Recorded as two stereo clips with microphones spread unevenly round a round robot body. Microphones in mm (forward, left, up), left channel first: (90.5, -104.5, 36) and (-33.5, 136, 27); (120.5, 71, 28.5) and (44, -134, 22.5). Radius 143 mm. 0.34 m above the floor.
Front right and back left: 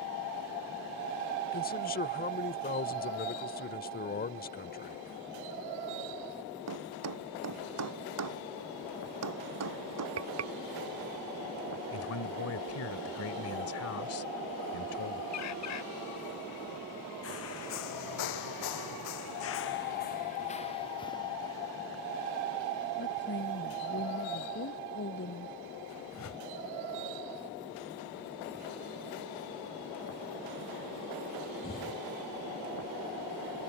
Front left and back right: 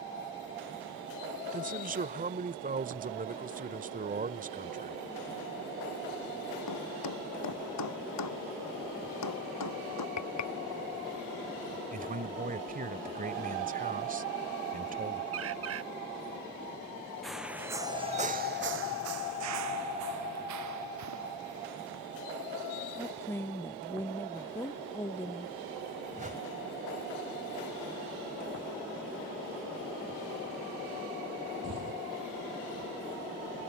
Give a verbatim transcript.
Consider, sir, how many thousands of medical students there are in this country. And when the boy appeared at the great man's house and told him, I claim that we never both old enough.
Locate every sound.
1.5 s a man speaking: 100° right
6.7 s a thud: 85° left
10.2 s frying: 80° left
11.9 s a man speaking: 70° right
15.3 s a bird: 95° right
17.2 s footsteps: 20° right; by 22.0 s 145° right
23.0 s a woman speaking: 10° right
26.1 s a whoosh: 60° right
31.6 s an explosion: 125° right